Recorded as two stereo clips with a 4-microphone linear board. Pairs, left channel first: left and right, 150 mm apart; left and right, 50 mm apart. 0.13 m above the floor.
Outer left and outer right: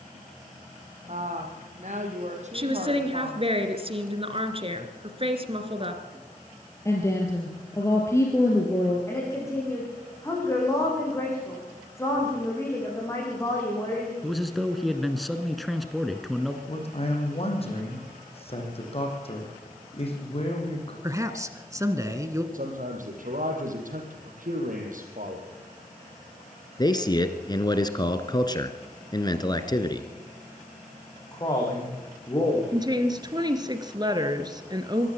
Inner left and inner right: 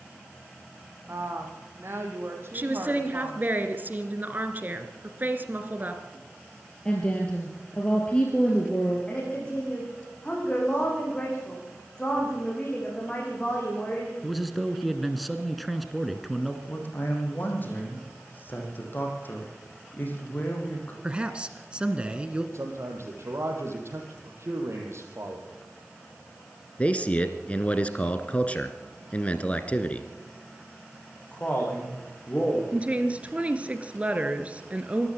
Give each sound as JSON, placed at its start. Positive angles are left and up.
{"t": 1.1, "sound": "a woman speaking", "side_deg": -50, "distance_m": 4.5}
{"t": 2.5, "sound": "a woman speaking", "side_deg": -40, "distance_m": 2.0}
{"t": 6.8, "sound": "a woman speaking", "side_deg": 20, "distance_m": 3.0}
{"t": 9.1, "sound": "a woman speaking", "side_deg": 20, "distance_m": 6.5}
{"t": 14.2, "sound": "a man speaking", "side_deg": 0, "distance_m": 1.4}
{"t": 16.7, "sound": "a man speaking", "side_deg": 40, "distance_m": 6.0}
{"t": 21.0, "sound": "a man speaking", "side_deg": -20, "distance_m": 1.6}
{"t": 22.5, "sound": "a man speaking", "side_deg": -65, "distance_m": 4.5}
{"t": 26.8, "sound": "a man speaking", "side_deg": 30, "distance_m": 1.6}
{"t": 31.3, "sound": "a man speaking", "side_deg": 25, "distance_m": 7.0}
{"t": 32.7, "sound": "a woman speaking", "side_deg": -30, "distance_m": 1.7}